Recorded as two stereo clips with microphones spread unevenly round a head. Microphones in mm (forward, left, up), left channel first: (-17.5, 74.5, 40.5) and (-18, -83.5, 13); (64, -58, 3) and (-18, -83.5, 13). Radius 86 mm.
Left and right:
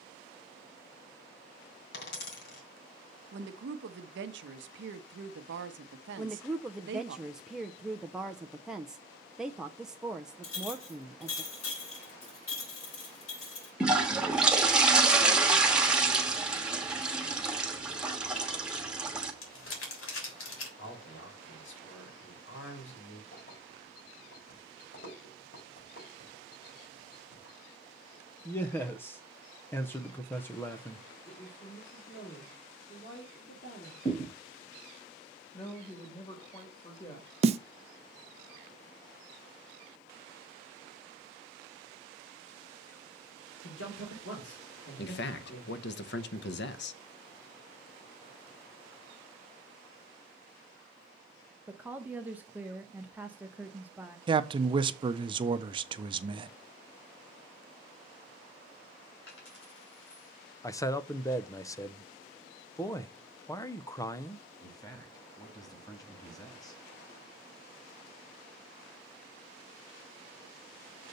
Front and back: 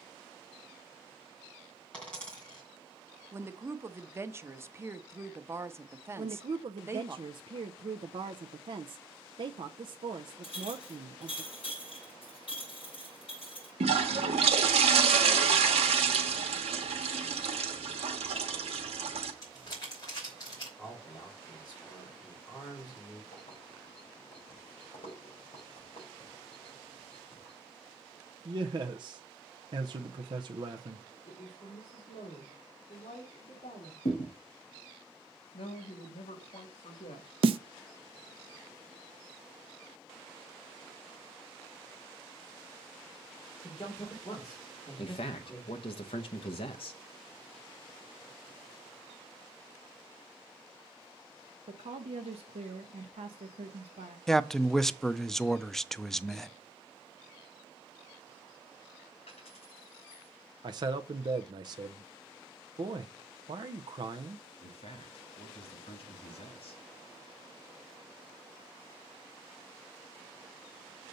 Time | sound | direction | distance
1.9 | a dropped coin | 105° left | 2.5 m
3.3 | a woman speaking | 100° right | 0.9 m
6.2 | a woman speaking | 165° right | 0.5 m
10.4 | a clink | 80° left | 5.5 m
13.8 | a toilet flushing | 175° right | 1.4 m
19.4 | crumpling | 90° left | 3.5 m
20.8 | a man speaking | 100° left | 3 m
23.3 | keys jangling | 60° left | 4.5 m
28.4 | a man speaking | 175° left | 0.6 m
31.2 | a woman speaking | 50° left | 3 m
34.0 | a thud | 35° left | 2.5 m
35.5 | a woman speaking | 30° left | 1.8 m
37.4 | a snare drum | 145° right | 0.6 m
43.6 | a man speaking | 90° left | 3 m
45.0 | a man speaking | 60° left | 0.8 m
51.7 | a woman speaking | 170° right | 0.8 m
54.3 | a man speaking | 60° right | 0.6 m
59.3 | a dropped coin | 60° left | 3.5 m
60.6 | a man speaking | 165° left | 0.5 m
64.6 | a man speaking | 20° left | 1.7 m